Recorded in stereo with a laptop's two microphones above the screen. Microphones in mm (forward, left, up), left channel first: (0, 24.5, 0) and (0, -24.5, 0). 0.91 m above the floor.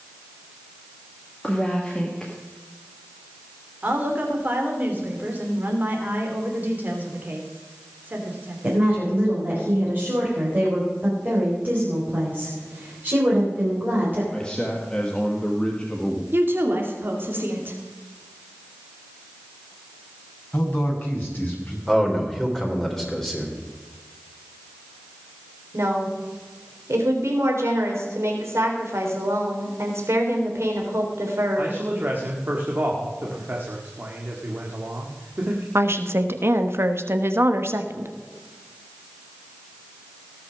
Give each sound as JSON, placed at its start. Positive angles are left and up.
{"t": 1.4, "sound": "a woman speaking", "side_deg": 15, "distance_m": 1.2}
{"t": 3.8, "sound": "a woman speaking", "side_deg": -40, "distance_m": 3.0}
{"t": 8.6, "sound": "a woman speaking", "side_deg": -40, "distance_m": 4.0}
{"t": 14.3, "sound": "a man speaking", "side_deg": 20, "distance_m": 1.7}
{"t": 16.3, "sound": "a woman speaking", "side_deg": -50, "distance_m": 2.5}
{"t": 20.5, "sound": "a man speaking", "side_deg": 40, "distance_m": 7.5}
{"t": 21.9, "sound": "a man speaking", "side_deg": 10, "distance_m": 3.5}
{"t": 25.7, "sound": "a woman speaking", "side_deg": -70, "distance_m": 3.5}
{"t": 31.6, "sound": "a man speaking", "side_deg": -40, "distance_m": 1.6}
{"t": 35.8, "sound": "a woman speaking", "side_deg": -60, "distance_m": 1.1}